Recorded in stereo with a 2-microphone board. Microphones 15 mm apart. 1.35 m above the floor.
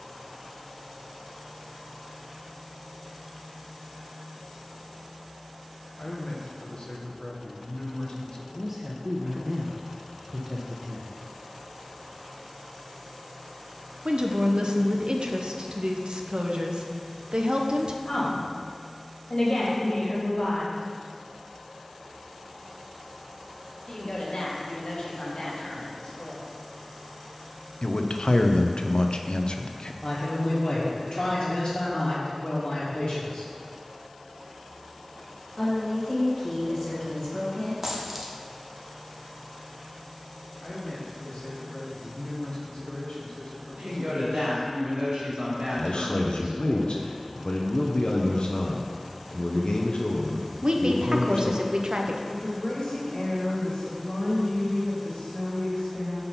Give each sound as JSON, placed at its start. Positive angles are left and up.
{"t": 6.0, "sound": "a man speaking", "side_deg": 60, "distance_m": 1.0}
{"t": 8.5, "sound": "a man speaking", "side_deg": -20, "distance_m": 0.6}
{"t": 14.1, "sound": "a woman speaking", "side_deg": -75, "distance_m": 0.6}
{"t": 18.1, "sound": "a woman speaking", "side_deg": 80, "distance_m": 2.0}
{"t": 23.9, "sound": "a woman speaking", "side_deg": 75, "distance_m": 1.6}
{"t": 27.8, "sound": "a man speaking", "side_deg": 60, "distance_m": 0.5}
{"t": 30.0, "sound": "a man speaking", "side_deg": 70, "distance_m": 1.4}
{"t": 35.6, "sound": "a woman speaking", "side_deg": 35, "distance_m": 2.0}
{"t": 37.8, "sound": "a dropped coin", "side_deg": -15, "distance_m": 0.9}
{"t": 40.6, "sound": "a man speaking", "side_deg": 70, "distance_m": 2.0}
{"t": 43.8, "sound": "a woman speaking", "side_deg": -80, "distance_m": 2.5}
{"t": 45.8, "sound": "a man speaking", "side_deg": 75, "distance_m": 0.6}
{"t": 50.6, "sound": "a woman speaking", "side_deg": -55, "distance_m": 0.7}
{"t": 52.3, "sound": "a woman speaking", "side_deg": 60, "distance_m": 1.5}